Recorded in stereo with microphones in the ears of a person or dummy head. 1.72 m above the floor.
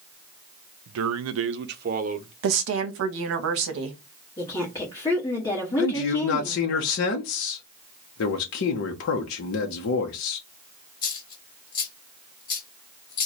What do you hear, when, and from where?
0.9 s a man speaking: 65° right (ahead or behind), 0.5 m; by 2.3 s 35° right (ahead or behind), 0.9 m
2.4 s a woman speaking: 65° right (ahead or behind), 0.8 m
4.4 s a woman speaking: 25° left (ahead or behind), 1.3 m
5.8 s a man speaking: 60° left (ahead or behind), 0.7 m
11.0 s a dropped coin: 25° left (ahead or behind), 1.7 m